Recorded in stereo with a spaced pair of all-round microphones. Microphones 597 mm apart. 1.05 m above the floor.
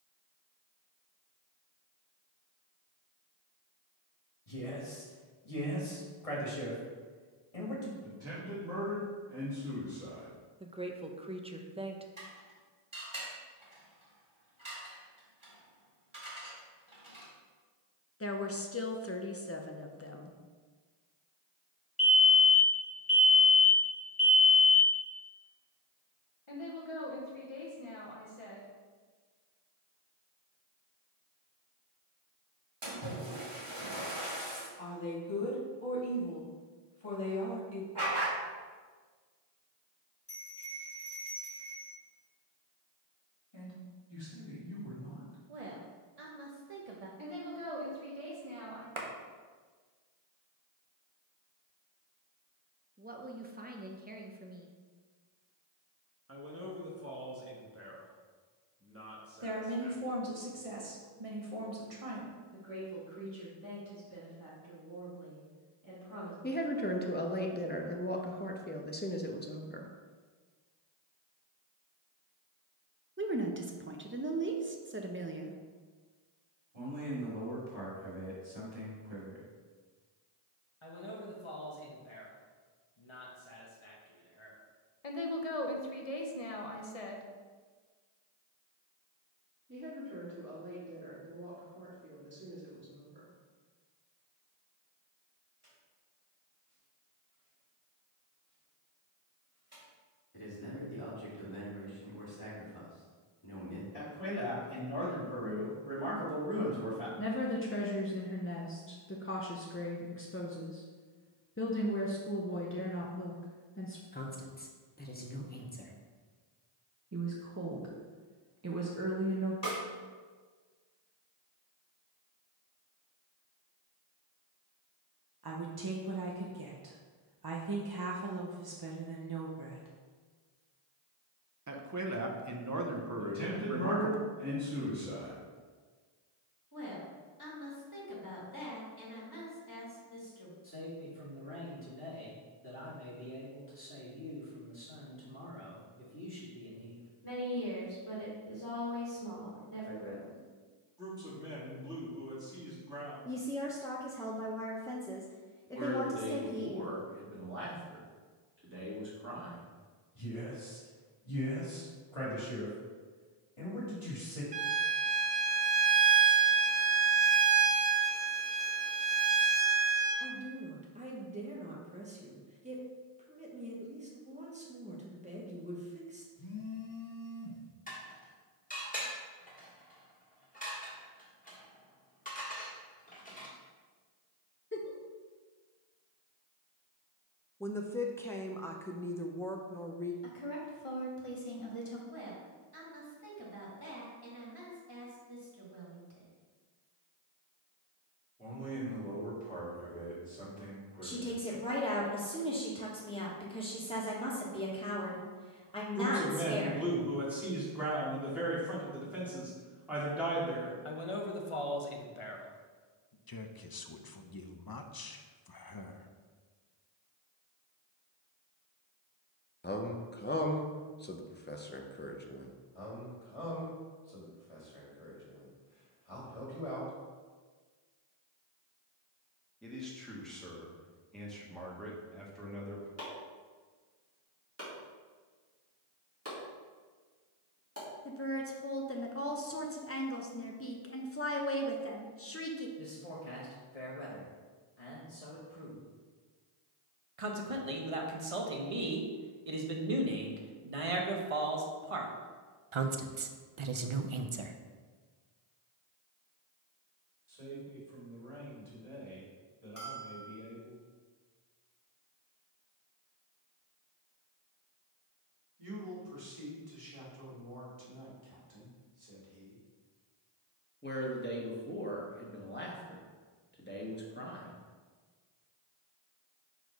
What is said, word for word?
Yes, yes, cried the sheriff. And what did attempted murder and suicide. The grateful creature thanked. There were still thirty-seven of them. And they will go in three days now, I said. Are they good or evil? For they are evil. And you say that you were not? Well, I must think about it. And they will go in three days now. What will you find in caring for me? I went over the falls in peril. Not there are many forms of success, many forms of triumph. The grateful creature thanked his benefactor warmly and promised. He had returned to a late dinner in Walker Hartfield as soon as it was over. We were not disappointed in the least, said Amelia. Only in the lower part of it something quivered. I went over the falls in peril. Not satisfactory to her. And they will go in three days now, I said. He had returned to a late dinner in Walker Hartfield as soon as it was over. It is never the object of veneration or sacrifice. No myth. At Puelap in northern Peru, remarkable ruins were found. Never the treasures in her nest, the cautious grave exposes, building where schoolboy dare not look, and Constance, that is no answer. It was cold. It was early in November. I would take what I could get. I think half a loaf is better than no bread. At Puelap in northern Peru, attempted murder and suicide. Well, I must think about that, and I must ask Mister Save me from the rain today, that I may be able to save you from the sun tomorrow, if you should be in need. Many years, but it is always small, never grew. Groups of men in blue who had seized ground. You see, our stock is held by wire fences. If Where they want the to stampede, before had been laughter. Today was crime. Yes, yes, cried the sheriff. And where did you sit? I do not, I dare not press you. Yet permit me at least once more to beg you would fix. When the fit came, I could neither work nor read. A correct forward placing of the toe. Well, I must think about that, and I must ask Mister Wellington. Only in the lower part of it, something. She takes it right out as soon as she tucks me up because she says I mustn't be a coward. I'm not scared. Groups of men in blue who had seized ground in the very front of the defenses either died there. I went over the falls in peril. Jerkis would forgive much for her. Come, come, said the professor encouragingly. Come, come, said the professor encouragingly. I'll help you out. It is true, sir, answered Margaret after another. The birds hold them at all sorts of angles in their beak and fly away with them, shrieking. This forecast fair weather, and so it proved. Consequently, without consulting me, it has been new named Niagara Falls Park. Constance, that is no answer. Save me from the rain today, that I may be able. You will proceed to Chateau Noir tonight, Captain, said he. Where the day before had been laughter, today was crime.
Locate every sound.
4.5 s a man speaking: 70° left (ahead or behind), 1.8 m
8.0 s a man speaking: 5° right (ahead or behind), 1.6 m
10.6 s a woman speaking: 10° right (ahead or behind), 0.5 m
12.2 s dishes clattering: 55° right (ahead or behind), 2 m
18.2 s a woman speaking: 25° left (ahead or behind), 0.6 m
22.0 s a fire alarm: 10° left (ahead or behind), 1.5 m
26.5 s a woman speaking: 50° left (ahead or behind), 1.0 m
32.8 s a splash: 55° right (ahead or behind), 1.8 m
34.8 s a woman speaking: 65° left (ahead or behind), 2.0 m
38.0 s a dog barking: 40° right (ahead or behind), 1.2 m
40.3 s a bell: 45° left (ahead or behind), 2 m
43.5 s a woman speaking: 45° left (ahead or behind), 2 m
45.5 s a woman speaking: 75° right (ahead or behind), 0.8 m
47.2 s a woman speaking: 55° right (ahead or behind), 1.7 m
49.0 s a clap: 55° right (ahead or behind), 0.9 m
53.0 s a woman speaking: 15° right (ahead or behind), 0.7 m
56.3 s a man speaking: 25° right (ahead or behind), 1.1 m
59.4 s a woman speaking: 65° right (ahead or behind), 1.4 m
62.5 s a woman speaking: 35° right (ahead or behind), 1.9 m
66.4 s a woman speaking: 15° left (ahead or behind), 0.7 m
73.2 s a woman speaking: 20° right (ahead or behind), 0.6 m
76.7 s a man speaking: 75° right (ahead or behind), 2 m
80.8 s a man speaking: 50° left (ahead or behind), 1.1 m
85.0 s a woman speaking: 75° left (ahead or behind), 0.9 m
89.7 s a woman speaking: 20° right (ahead or behind), 2.5 m
95.6 s a squeak: 20° right (ahead or behind), 2.5 m
100.3 s a man speaking: 40° left (ahead or behind), 2.5 m
103.9 s a man speaking: 40° left (ahead or behind), 2.5 m
107.2 s a woman speaking: 20° left (ahead or behind), 0.6 m
114.1 s a woman speaking: 15° left (ahead or behind), 0.9 m
117.1 s a woman speaking: 25° right (ahead or behind), 0.7 m
119.6 s a snare drum: 40° left (ahead or behind), 2.5 m
125.4 s a woman speaking: 40° right (ahead or behind), 0.6 m
131.7 s a man speaking: 30° right (ahead or behind), 0.7 m
133.2 s a man speaking: 15° right (ahead or behind), 1.6 m
136.7 s a woman speaking: 40° left (ahead or behind), 1.9 m
140.6 s a man speaking: 20° left (ahead or behind), 2.5 m
147.2 s a woman speaking: 35° left (ahead or behind), 3 m
151.0 s a man speaking: 5° right (ahead or behind), 2.5 m
153.2 s a woman speaking: 5° left (ahead or behind), 0.6 m
155.7 s a man speaking: 20° right (ahead or behind), 2.5 m
160.2 s a man speaking: 60° left (ahead or behind), 2 m
164.5 s a violin: 65° right (ahead or behind), 0.9 m
170.2 s a woman speaking: 10° right (ahead or behind), 1.2 m
176.4 s a phone buzzing: 35° left (ahead or behind), 1.3 m
177.9 s dishes clattering: 15° left (ahead or behind), 1.5 m
184.7 s a giggle: 20° left (ahead or behind), 0.8 m
187.6 s a woman speaking: 5° left (ahead or behind), 0.6 m
190.2 s a woman speaking: 60° left (ahead or behind), 1.3 m
192.1 s a woman speaking: 40° right (ahead or behind), 1.8 m
198.4 s a man speaking: 15° left (ahead or behind), 2.5 m
201.0 s a woman speaking: 10° left (ahead or behind), 1.5 m
205.9 s a man speaking: 5° right (ahead or behind), 1.9 m
210.8 s a man speaking: 55° left (ahead or behind), 0.9 m
213.3 s a man speaking: 40° left (ahead or behind), 0.5 m
219.6 s a man speaking: 20° left (ahead or behind), 0.6 m
222.8 s a man speaking: 55° left (ahead or behind), 1.7 m
229.6 s a man speaking: centre (ahead or behind), 1.4 m
233.0 s chopping: 25° right (ahead or behind), 2.5 m
238.1 s a woman speaking: 25° left (ahead or behind), 0.8 m
242.8 s a man speaking: 75° left (ahead or behind), 1.1 m
247.2 s a man speaking: 65° right (ahead or behind), 0.9 m
252.7 s a woman speaking: 55° right (ahead or behind), 0.6 m
257.3 s a man speaking: 75° right (ahead or behind), 2 m
259.8 s a bell: 60° left (ahead or behind), 1.5 m
265.6 s a man speaking: 65° right (ahead or behind), 1.8 m
270.8 s a man speaking: 15° left (ahead or behind), 1.2 m